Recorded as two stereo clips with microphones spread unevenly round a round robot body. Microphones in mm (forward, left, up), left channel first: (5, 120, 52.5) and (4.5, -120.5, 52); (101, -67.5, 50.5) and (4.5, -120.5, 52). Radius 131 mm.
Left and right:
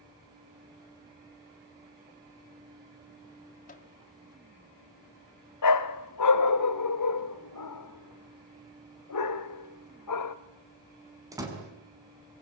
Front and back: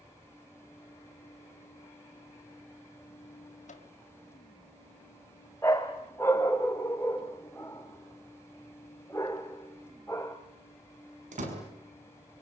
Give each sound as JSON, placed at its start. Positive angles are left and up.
{"t": 3.7, "sound": "a microwave", "azimuth_deg": 30, "distance_m": 3.0}
{"t": 5.6, "sound": "a dog barking", "azimuth_deg": 110, "distance_m": 1.2}
{"t": 11.3, "sound": "a door slam", "azimuth_deg": -165, "distance_m": 5.5}